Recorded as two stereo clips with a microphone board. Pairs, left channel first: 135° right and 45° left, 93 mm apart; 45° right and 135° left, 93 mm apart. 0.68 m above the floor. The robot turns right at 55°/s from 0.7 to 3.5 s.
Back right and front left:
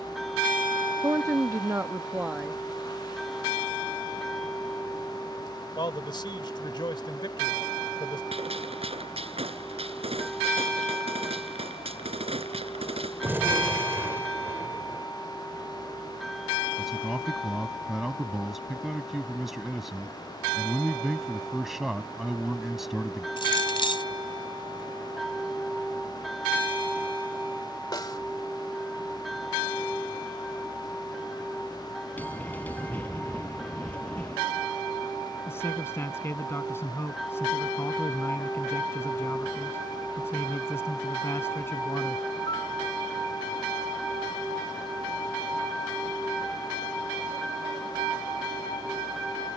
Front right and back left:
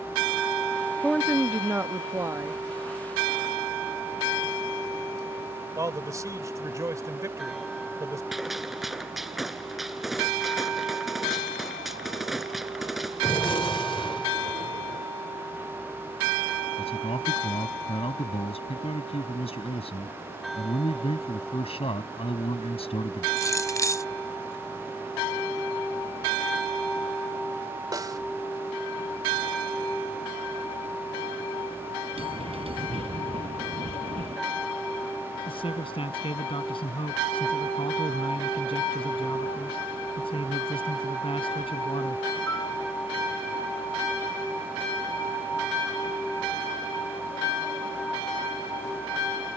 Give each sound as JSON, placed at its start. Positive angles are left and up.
{"t": 1.0, "sound": "a woman speaking", "azimuth_deg": 45}
{"t": 5.8, "sound": "a man speaking", "azimuth_deg": -170}
{"t": 8.3, "sound": "a gunshot", "azimuth_deg": 45}
{"t": 13.2, "sound": "a gunshot", "azimuth_deg": -20}
{"t": 16.8, "sound": "a man speaking", "azimuth_deg": -40}
{"t": 23.4, "sound": "keys jangling", "azimuth_deg": -100}
{"t": 27.9, "sound": "a snare drum", "azimuth_deg": 180}
{"t": 32.2, "sound": "a bell", "azimuth_deg": 155}
{"t": 35.5, "sound": "a man speaking", "azimuth_deg": -70}
{"t": 42.5, "sound": "a piano", "azimuth_deg": -105}